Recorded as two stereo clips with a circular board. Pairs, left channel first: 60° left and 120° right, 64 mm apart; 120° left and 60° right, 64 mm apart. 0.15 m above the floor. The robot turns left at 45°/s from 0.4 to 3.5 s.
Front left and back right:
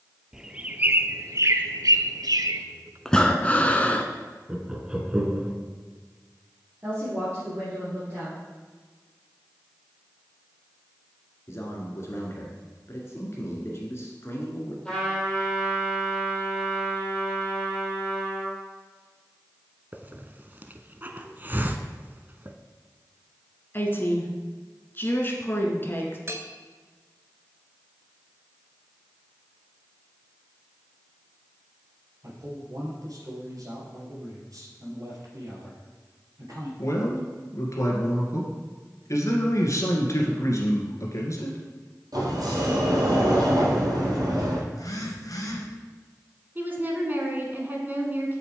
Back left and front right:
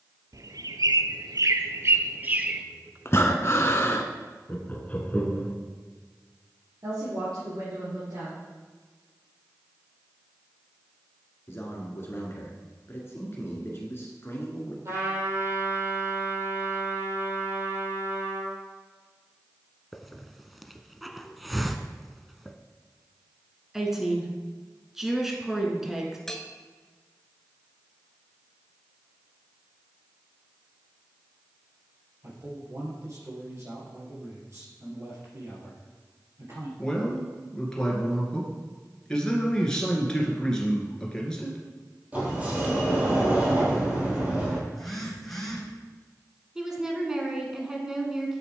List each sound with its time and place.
0.3 s a bird: 40° right, 0.6 m; by 2.6 s 140° right, 0.6 m
3.0 s breathing: 140° left, 0.7 m; by 4.1 s 120° left, 0.7 m
4.5 s laughter: 170° left, 1.3 m
6.8 s a woman speaking: 70° right, 4 m
11.5 s a man speaking: 90° left, 2 m
14.8 s a trumpet: 20° right, 3.5 m
19.9 s a hiss: 150° right, 0.6 m
23.7 s a woman speaking: 20° left, 1.4 m
26.3 s a bell: 160° right, 0.8 m
32.2 s a man speaking: 100° right, 3 m
36.8 s a man speaking: 45° left, 2 m
42.1 s a sliding door: 125° right, 3 m
44.7 s a phone buzzing: 30° left, 1.7 m
46.5 s a woman speaking: 135° right, 1.3 m